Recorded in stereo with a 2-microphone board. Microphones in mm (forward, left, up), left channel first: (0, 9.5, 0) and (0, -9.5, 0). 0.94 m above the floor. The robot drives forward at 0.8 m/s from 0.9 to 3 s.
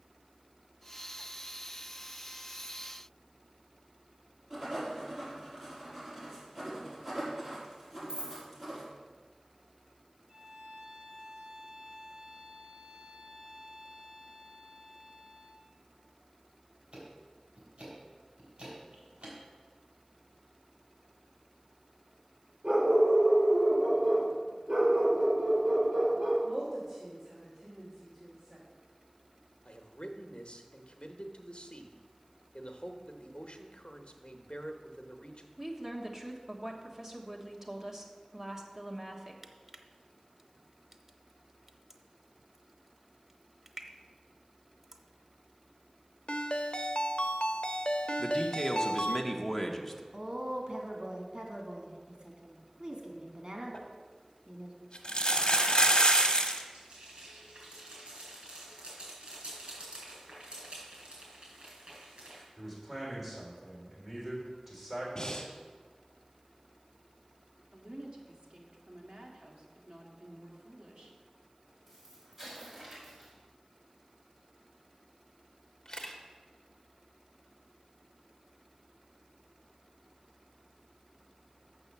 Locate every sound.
4.5 s writing: 25° right (ahead or behind), 4.5 m
8.1 s a dropped coin: 65° right (ahead or behind), 2 m
10.3 s a violin: 85° right, 2.5 m
16.9 s ticking: 85° right, 4 m
22.6 s a dog barking: 65° right (ahead or behind), 4.5 m
26.4 s a woman speaking: 25° right (ahead or behind), 2.5 m
29.6 s a man speaking: 65° left (ahead or behind), 0.8 m
35.6 s a woman speaking: 20° right (ahead or behind), 1.2 m
39.4 s crushing: 20° right (ahead or behind), 0.7 m
46.3 s a ringtone: 65° left (ahead or behind), 0.6 m
48.2 s a man speaking: 5° left (ahead or behind), 0.8 m
50.1 s a woman speaking: 60° right (ahead or behind), 1.9 m
53.7 s crumpling: 55° left (ahead or behind), 1.0 m
56.7 s frying: 85° right, 4.5 m
62.6 s a man speaking: 15° right (ahead or behind), 4 m
65.2 s breathing: 40° left (ahead or behind), 1.2 m
67.7 s a woman speaking: 60° right (ahead or behind), 1.6 m
71.9 s an explosion: 20° right (ahead or behind), 4 m
75.8 s a camera shutter: 30° left (ahead or behind), 1.1 m